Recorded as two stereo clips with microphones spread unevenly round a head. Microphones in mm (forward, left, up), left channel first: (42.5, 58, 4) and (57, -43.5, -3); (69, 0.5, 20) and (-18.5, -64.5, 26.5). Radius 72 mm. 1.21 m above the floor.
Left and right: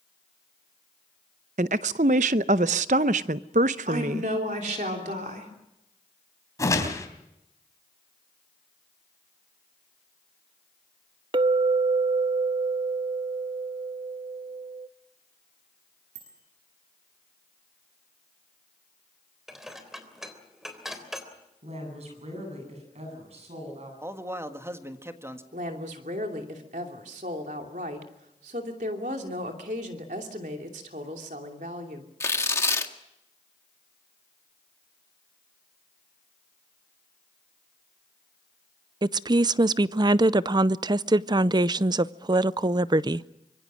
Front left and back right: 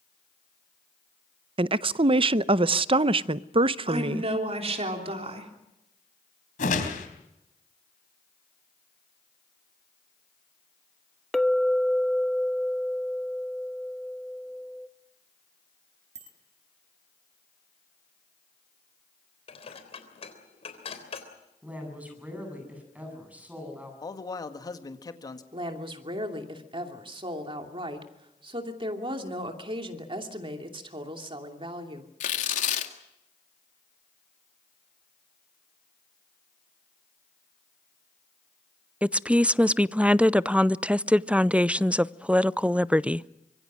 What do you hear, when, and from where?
1.6 s a woman speaking: 105° right, 0.6 m
3.9 s a woman speaking: 115° right, 3.5 m
6.6 s a whoosh: 40° left, 3.5 m
11.3 s a clink: 55° right, 0.7 m
16.1 s a bicycle bell: 130° right, 7.5 m
19.5 s dishes clattering: 5° left, 3.5 m
21.6 s a woman speaking: 65° right, 8.5 m
24.0 s a man speaking: 15° right, 2.0 m
25.5 s a woman speaking: 105° right, 2.5 m
32.2 s tearing paper: 35° left, 1.9 m
39.0 s a woman speaking: 65° right, 0.5 m